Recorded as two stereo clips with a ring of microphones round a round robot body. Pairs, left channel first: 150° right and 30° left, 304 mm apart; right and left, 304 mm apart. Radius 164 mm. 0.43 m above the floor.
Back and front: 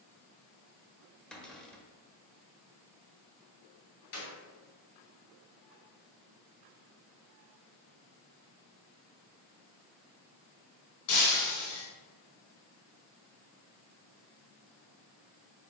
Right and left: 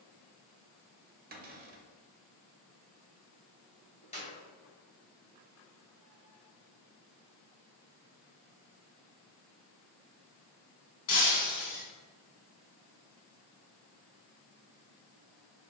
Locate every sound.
1.3 s a cupboard door: 125° left, 0.7 m
4.1 s a clap: 160° right, 1.9 m
11.1 s breaking glass: 125° right, 1.6 m